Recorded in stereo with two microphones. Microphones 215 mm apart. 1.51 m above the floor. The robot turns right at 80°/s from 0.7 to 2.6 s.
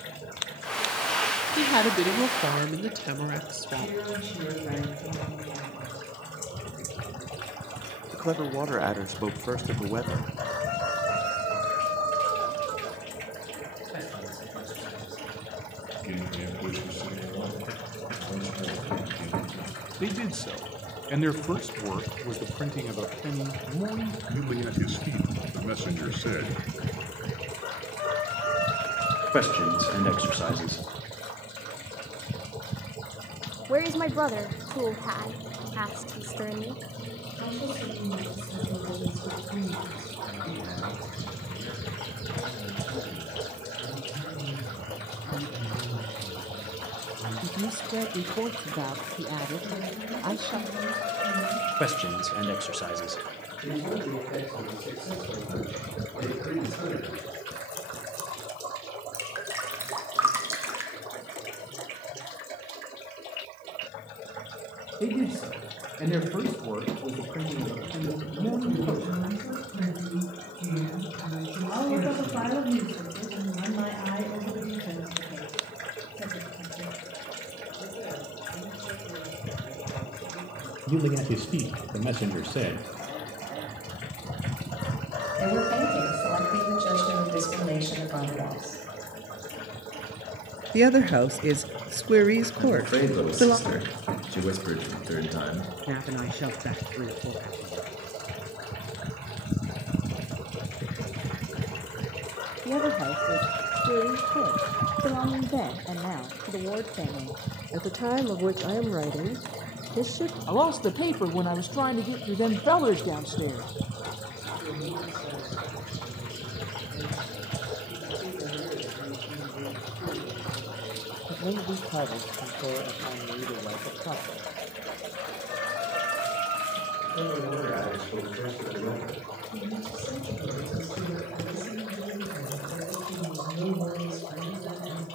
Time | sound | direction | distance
1.6 | a woman speaking | 145° left | 0.7 m
3.7 | a woman speaking | 55° left (ahead or behind) | 9.5 m
8.1 | a man speaking | 10° right (ahead or behind) | 0.7 m
13.9 | a man speaking | 60° left (ahead or behind) | 6.5 m
15.9 | a man speaking | 40° left (ahead or behind) | 3 m
20.0 | a man speaking | centre (ahead or behind) | 0.9 m
24.3 | a man speaking | 70° right (ahead or behind) | 1.3 m
29.3 | a man speaking | 5° left (ahead or behind) | 1.9 m
33.7 | a woman speaking | 10° right (ahead or behind) | 0.6 m
37.4 | a woman speaking | 45° left (ahead or behind) | 6.5 m
40.2 | a man speaking | 85° left | 9.5 m
43.8 | a man speaking | 30° right (ahead or behind) | 5.5 m
47.4 | a woman speaking | 20° right (ahead or behind) | 0.5 m
49.6 | a woman speaking | 45° left (ahead or behind) | 10 m
51.8 | a man speaking | centre (ahead or behind) | 1.0 m
53.6 | a man speaking | 55° left (ahead or behind) | 8.5 m
59.1 | dripping | 10° right (ahead or behind) | 2.5 m
65.0 | a man speaking | centre (ahead or behind) | 2 m
68.6 | a woman speaking | 35° left (ahead or behind) | 9.5 m
71.7 | a woman speaking | 5° left (ahead or behind) | 3 m
77.8 | a woman speaking | 25° left (ahead or behind) | 6.5 m
80.9 | a man speaking | 30° right (ahead or behind) | 1.1 m
85.4 | a woman speaking | 5° left (ahead or behind) | 8 m
90.7 | a woman speaking | 55° right (ahead or behind) | 0.6 m
92.6 | a man speaking | 75° left (ahead or behind) | 1.9 m
95.9 | a man speaking | 60° right (ahead or behind) | 0.7 m
102.7 | a woman speaking | 10° left (ahead or behind) | 0.7 m
107.7 | a woman speaking | 15° right (ahead or behind) | 0.6 m
110.5 | a woman speaking | 20° left (ahead or behind) | 0.6 m
114.4 | a man speaking | 40° right (ahead or behind) | 3.5 m
121.3 | a man speaking | 25° left (ahead or behind) | 1.0 m
127.0 | a man speaking | 55° left (ahead or behind) | 6.5 m
129.5 | a woman speaking | 75° left (ahead or behind) | 7.5 m